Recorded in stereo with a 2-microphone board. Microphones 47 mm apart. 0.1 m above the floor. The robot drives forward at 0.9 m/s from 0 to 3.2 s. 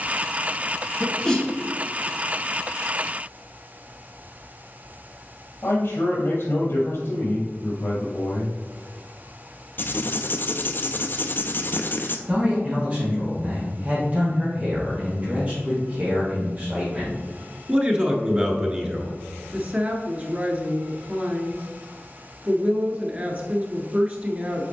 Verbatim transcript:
"I'm sure it makes no difference to me," replied the boy. Sorry Allison Romack had done her hair and dressed with care and excitement. "What are you talking about, Benito?" The sap was rising in the pines. The willows and aspens were bursting out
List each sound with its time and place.
1.0 s a sneeze: 15° left (ahead or behind), 2 m
5.6 s a man speaking: 55° left (ahead or behind), 3 m
9.8 s writing: 45° left (ahead or behind), 0.7 m
12.3 s a man speaking: 30° right (ahead or behind), 3 m
17.7 s a man speaking: 20° right (ahead or behind), 1.1 m
19.5 s a woman speaking: 30° right (ahead or behind), 1.2 m